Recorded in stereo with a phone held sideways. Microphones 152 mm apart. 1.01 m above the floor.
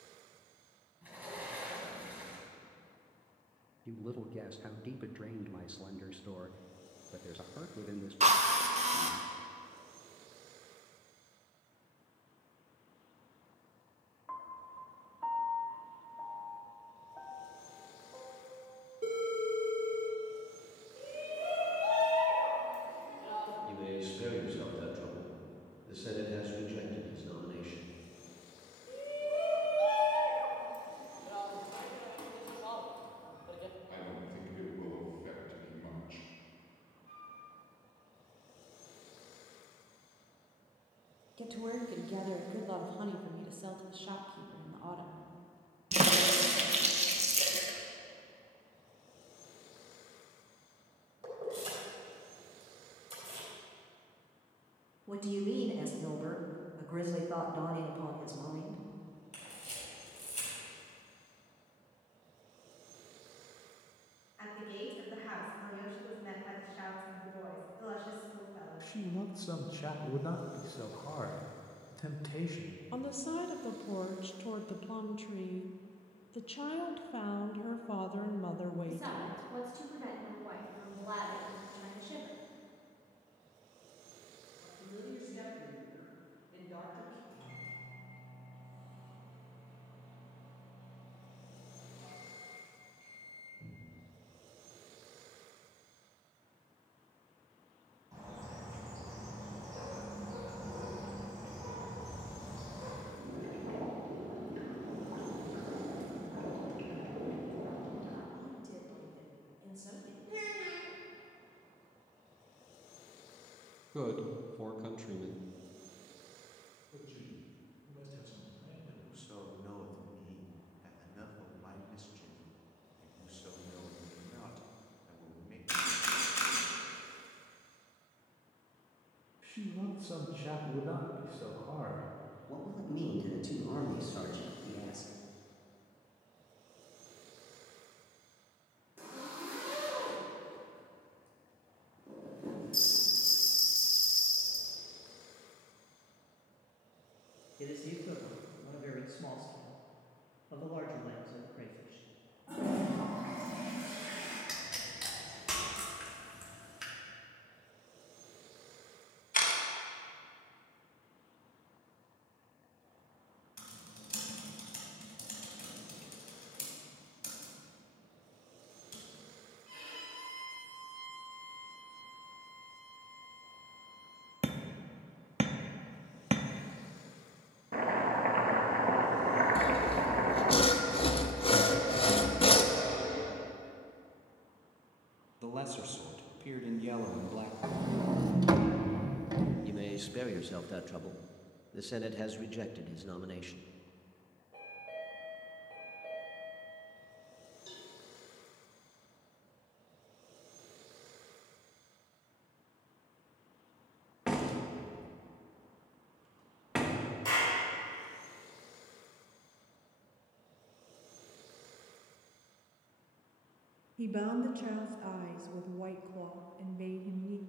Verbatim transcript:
You little guessed how deep it drained my slender store, but there's a heart within this. You may spare yourself that trouble. The Senate has rejected his nomination. Get to work and gather a good lot of honey for me to sell to the shopkeeper in the autumn. What do you mean, asked Milburn, a grisly thought dawning upon his mind. At the gate of the house, Alyosha was met by the shouts of the boys, the luscious schoolfellows. She loved some chap who would not be so hard. Temptation. On the side of the porch toward the plum tree, the child found her father and mother waiting. Besides, what's to prevent your wife from blabbing and trying to shiver? Familiar step in Doctor Good for countrymen. But you, you must have some plan. Whoso knoweth me hath enough of my mischief, and whoso knoweth me not, I will make him. She loved some chap who would not be so hard. What will it mean to the two armies, Sergeant? He asked. It is the equivalent, on a very small scale, of the larger legs of the crayfish. Lesser sort appeared in yellow and black. You may spare yourself that trouble. The Senate has rejected his nomination. He bound the child's eyes with white cloth and bade him neatly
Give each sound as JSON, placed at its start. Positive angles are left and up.
{"t": 1.0, "sound": "a sliding door", "side_deg": -10, "distance_m": 1.5}
{"t": 3.9, "sound": "a man speaking", "side_deg": -10, "distance_m": 0.5}
{"t": 8.2, "sound": "a drill", "side_deg": -50, "distance_m": 0.7}
{"t": 14.3, "sound": "a piano", "side_deg": 0, "distance_m": 0.9}
{"t": 19.0, "sound": "a phone ringing", "side_deg": -55, "distance_m": 1.5}
{"t": 21.0, "sound": "a shout", "side_deg": 55, "distance_m": 2.5}
{"t": 23.7, "sound": "a man speaking", "side_deg": -5, "distance_m": 3.0}
{"t": 28.9, "sound": "a shout", "side_deg": 30, "distance_m": 1.4}
{"t": 33.9, "sound": "a man speaking", "side_deg": 65, "distance_m": 2.0}
{"t": 37.1, "sound": "a flute", "side_deg": 85, "distance_m": 3.0}
{"t": 41.4, "sound": "a woman speaking", "side_deg": -35, "distance_m": 0.9}
{"t": 45.9, "sound": "a crack", "side_deg": -45, "distance_m": 0.8}
{"t": 51.2, "sound": "keys jangling", "side_deg": -40, "distance_m": 3.5}
{"t": 55.1, "sound": "a woman speaking", "side_deg": -15, "distance_m": 1.6}
{"t": 59.3, "sound": "a camera shutter", "side_deg": 50, "distance_m": 4.0}
{"t": 64.4, "sound": "a woman speaking", "side_deg": 15, "distance_m": 4.0}
{"t": 68.8, "sound": "a man speaking", "side_deg": 25, "distance_m": 0.7}
{"t": 72.9, "sound": "a woman speaking", "side_deg": 40, "distance_m": 0.6}
{"t": 78.9, "sound": "a woman speaking", "side_deg": -25, "distance_m": 2.5}
{"t": 84.6, "sound": "a woman speaking", "side_deg": 35, "distance_m": 3.0}
{"t": 87.3, "sound": "a microwave", "side_deg": 35, "distance_m": 4.0}
{"t": 93.6, "sound": "a cupboard door", "side_deg": -40, "distance_m": 2.5}
{"t": 98.1, "sound": "a bird", "side_deg": -25, "distance_m": 4.0}
{"t": 103.1, "sound": "boiling", "side_deg": -55, "distance_m": 2.5}
{"t": 108.3, "sound": "a woman speaking", "side_deg": -20, "distance_m": 2.5}
{"t": 110.3, "sound": "a child speaking", "side_deg": -40, "distance_m": 2.5}
{"t": 113.9, "sound": "a man speaking", "side_deg": -5, "distance_m": 0.8}
{"t": 116.9, "sound": "a man speaking", "side_deg": -20, "distance_m": 3.0}
{"t": 119.0, "sound": "a man speaking", "side_deg": 5, "distance_m": 1.6}
{"t": 125.7, "sound": "a camera shutter", "side_deg": 15, "distance_m": 1.4}
{"t": 129.4, "sound": "a man speaking", "side_deg": -15, "distance_m": 1.0}
{"t": 132.5, "sound": "a man speaking", "side_deg": 25, "distance_m": 1.9}
{"t": 139.0, "sound": "a zipper", "side_deg": -15, "distance_m": 2.0}
{"t": 142.7, "sound": "a bell", "side_deg": 70, "distance_m": 1.6}
{"t": 147.6, "sound": "a man speaking", "side_deg": 70, "distance_m": 0.8}
{"t": 152.5, "sound": "a toilet flushing", "side_deg": -15, "distance_m": 3.0}
{"t": 154.5, "sound": "a pop", "side_deg": -5, "distance_m": 1.9}
{"t": 159.3, "sound": "a camera shutter", "side_deg": 60, "distance_m": 1.1}
{"t": 163.6, "sound": "typing on a keyboard", "side_deg": 70, "distance_m": 1.9}
{"t": 169.7, "sound": "a violin", "side_deg": 70, "distance_m": 2.0}
{"t": 174.4, "sound": "hammering", "side_deg": -45, "distance_m": 0.5}
{"t": 177.7, "sound": "chopping", "side_deg": -75, "distance_m": 1.0}
{"t": 179.6, "sound": "sawing", "side_deg": 40, "distance_m": 0.5}
{"t": 185.4, "sound": "a man speaking", "side_deg": -50, "distance_m": 0.8}
{"t": 187.6, "sound": "a sliding door", "side_deg": -25, "distance_m": 0.5}
{"t": 189.7, "sound": "a man speaking", "side_deg": 0, "distance_m": 0.5}
{"t": 194.5, "sound": "a chime", "side_deg": -30, "distance_m": 2.5}
{"t": 197.7, "sound": "a cowbell", "side_deg": -30, "distance_m": 1.6}
{"t": 204.3, "sound": "a door slam", "side_deg": -5, "distance_m": 1.1}
{"t": 207.2, "sound": "a clap", "side_deg": 30, "distance_m": 3.5}
{"t": 214.0, "sound": "a woman speaking", "side_deg": -65, "distance_m": 0.5}